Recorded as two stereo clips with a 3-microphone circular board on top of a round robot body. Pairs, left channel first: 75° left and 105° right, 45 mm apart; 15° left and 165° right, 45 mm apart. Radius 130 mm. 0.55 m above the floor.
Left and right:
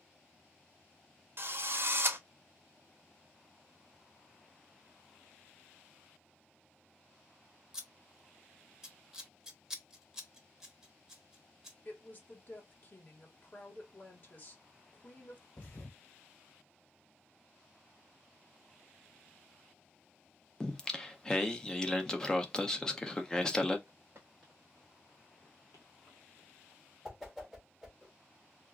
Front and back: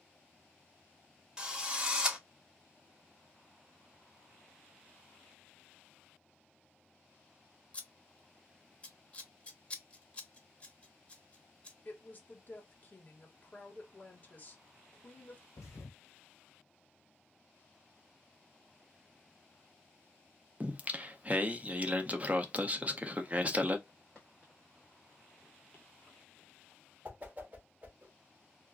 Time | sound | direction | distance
1.4 | a drill | 95° right | 1.0 m
7.7 | scissors | 30° right | 1.1 m
11.8 | a woman speaking | 45° left | 1.6 m
15.6 | a thud | 25° left | 1.3 m
20.6 | singing | 150° left | 0.7 m
23.9 | footsteps | 80° right | 0.6 m
27.1 | a whoosh | 160° left | 1.3 m